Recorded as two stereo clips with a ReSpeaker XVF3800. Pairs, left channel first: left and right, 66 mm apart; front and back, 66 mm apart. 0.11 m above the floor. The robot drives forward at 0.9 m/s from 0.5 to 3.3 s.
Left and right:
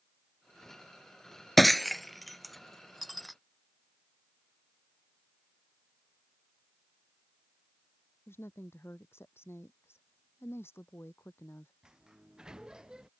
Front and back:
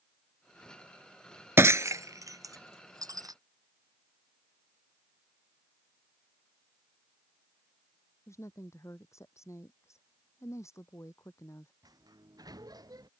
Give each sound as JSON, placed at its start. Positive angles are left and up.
{"t": 1.6, "sound": "breaking glass", "azimuth_deg": 180}
{"t": 8.3, "sound": "a woman speaking", "azimuth_deg": 40}
{"t": 11.8, "sound": "a sliding door", "azimuth_deg": -170}